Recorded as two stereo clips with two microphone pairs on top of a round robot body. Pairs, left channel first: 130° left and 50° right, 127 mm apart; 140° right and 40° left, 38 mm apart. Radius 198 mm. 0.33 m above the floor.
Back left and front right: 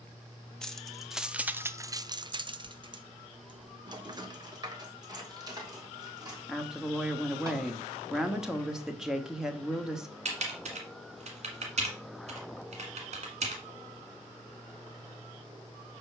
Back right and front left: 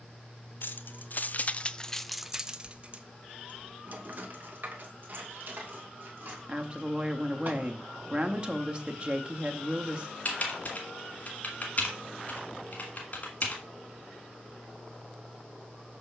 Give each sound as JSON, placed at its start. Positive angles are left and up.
{"t": 0.6, "sound": "keys jangling", "azimuth_deg": -150, "distance_m": 0.9}
{"t": 6.5, "sound": "a woman speaking", "azimuth_deg": 30, "distance_m": 1.2}
{"t": 10.2, "sound": "typing on a keyboard", "azimuth_deg": -85, "distance_m": 1.5}